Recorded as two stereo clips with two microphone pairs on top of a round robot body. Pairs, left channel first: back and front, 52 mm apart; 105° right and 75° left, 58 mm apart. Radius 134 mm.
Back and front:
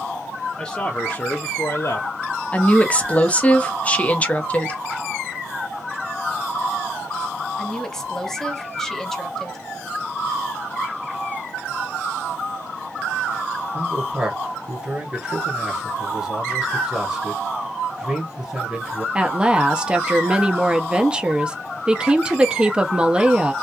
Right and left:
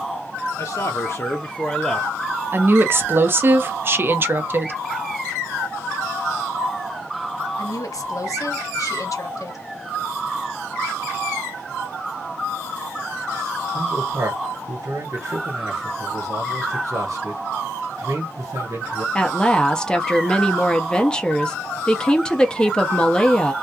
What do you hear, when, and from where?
0.6 s a man speaking: 110° right, 0.8 m; by 2.1 s 165° left, 0.7 m
2.5 s a woman speaking: 125° left, 0.8 m
7.6 s a woman speaking: 105° right, 0.9 m
13.7 s a man speaking: 75° left, 1.1 m
19.1 s a woman speaking: 60° right, 0.6 m